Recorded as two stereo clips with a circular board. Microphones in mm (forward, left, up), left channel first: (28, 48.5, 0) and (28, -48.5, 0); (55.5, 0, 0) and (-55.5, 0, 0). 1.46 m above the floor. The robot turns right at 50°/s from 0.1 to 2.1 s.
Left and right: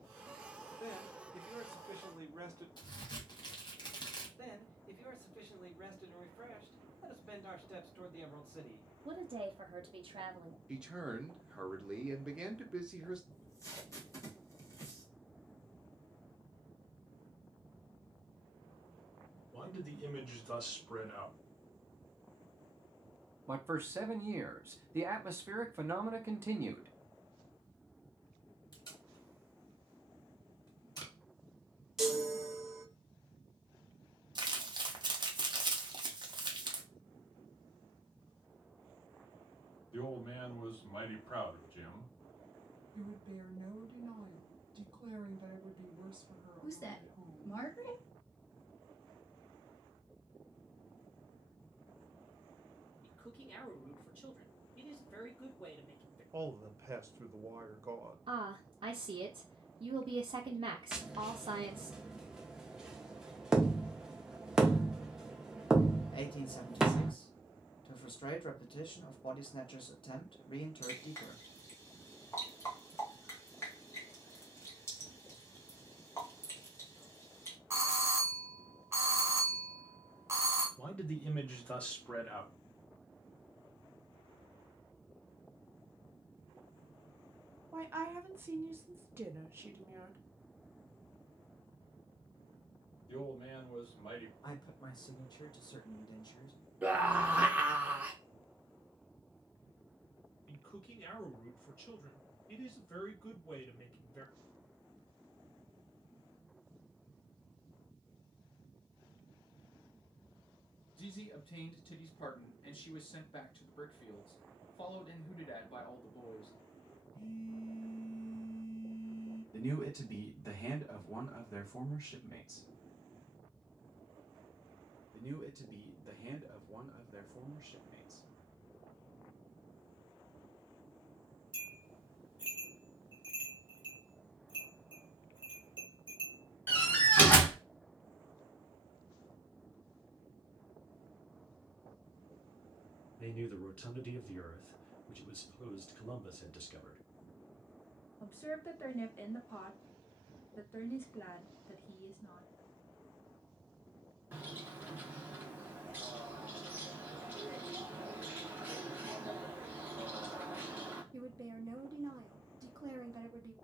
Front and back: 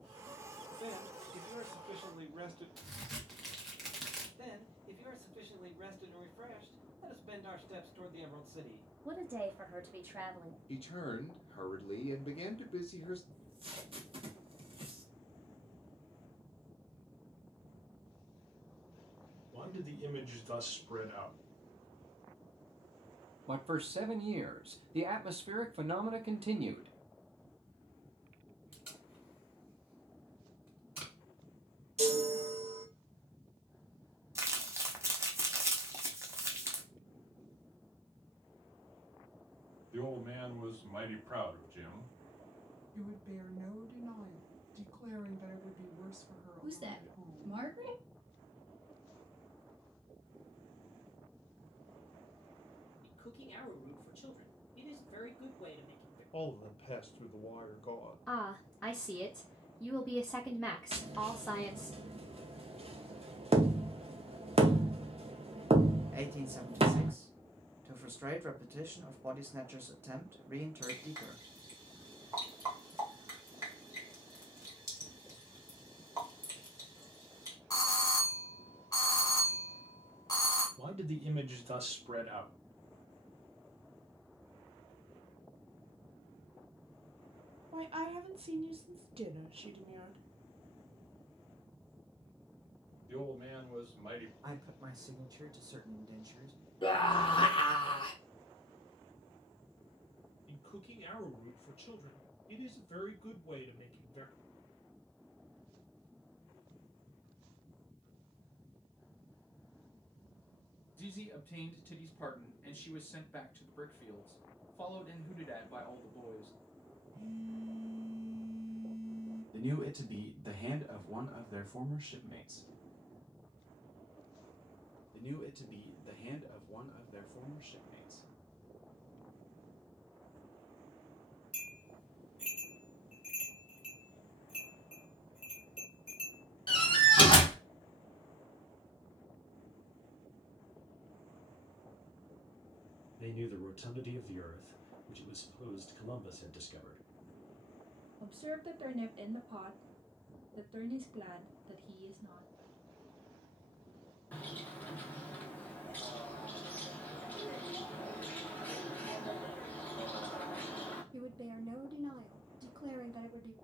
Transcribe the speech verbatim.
Then, if you are sufficiently rested, then, if you are sufficiently rested and refreshed, let us bend our steps toward the Emerald City. What a day for her to be traveling. He turned hurriedly and began to busy her. When did the image thus spread out? But for seven years, the atmospheric phenomena continued. The old man was mighty proud of Jim. He would bear no denial, declaring that it would be worse for her. Who's that? Home. Margaret? Cooking arrowroot for children. It is a very good way to make it. All of them passed through the wire gauze. Ah, I see it. You will be a second Max. All science. eighteen seventy-six. To frustrate repetition of Body Snatcher's attempt, reinterred Dieter. Why did the image thus spread out? Why, I haven't seen you since dinner, she demurred. The old man was mighty. I put my signature to certain indentures. In cooking arrowroot for children, it is a very good way to make it very. Zizi obtained Titty's pardon, and she was sent back to the brickfields, followed and hooted at by all the boys. They knew it to be the hand of one of their former shipmates. They knew it to be the hand of one of their former shipmates. They knew the rotundity of the Earth, which it was supposed Columbus had discovered. Observe the turnip in the pot. The turnip is glad that he is not. He would bear no denial, declaring that it would be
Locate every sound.
0.8 s a man speaking: 150° left, 0.8 m; by 2.7 s 145° right, 0.8 m
2.8 s a crack: 85° left, 0.8 m
4.4 s a man speaking: 170° left, 1.0 m
9.1 s a woman speaking: 110° right, 0.5 m
10.7 s a man speaking: 10° right, 0.5 m
13.3 s tape being pulled: 145° left, 0.8 m
19.5 s a man speaking: 170° right, 1.4 m
23.5 s a man speaking: 155° right, 0.6 m
28.7 s tape being pulled: 110° left, 1.8 m
32.0 s a chime: 175° right, 0.6 m
34.4 s crumpling: 115° right, 0.6 m
39.9 s a man speaking: 115° left, 1.3 m
42.9 s a woman speaking: 120° right, 1.0 m
46.6 s a woman speaking: 145° left, 0.8 m
53.0 s a man speaking: 15° left, 0.7 m
56.3 s a man speaking: 30° right, 0.5 m
58.3 s a woman speaking: 80° right, 0.5 m
60.9 s tapping: 170° right, 0.5 m
66.1 s a man speaking: 115° left, 0.7 m
70.8 s dripping: 135° left, 1.0 m
77.7 s a doorbell: 40° right, 0.9 m
80.8 s a man speaking: 165° left, 0.9 m
87.7 s a woman speaking: 155° right, 0.6 m
93.1 s a man speaking: 120° left, 1.1 m
94.4 s a man speaking: 130° left, 0.7 m
96.8 s a scream: 20° right, 0.5 m
100.5 s a man speaking: 20° left, 1.0 m
111.0 s a man speaking: 75° left, 1.1 m
117.1 s a phone buzzing: 125° left, 0.7 m
119.5 s a man speaking: 140° left, 0.9 m
125.1 s a man speaking: 35° right, 0.5 m
131.5 s a bell: 100° left, 1.9 m
136.7 s a door slam: 25° left, 0.8 m
143.2 s a man speaking: 15° left, 1.1 m
148.2 s a woman speaking: 155° left, 0.6 m
154.3 s a bird: 50° right, 0.6 m
161.1 s a woman speaking: 135° right, 0.7 m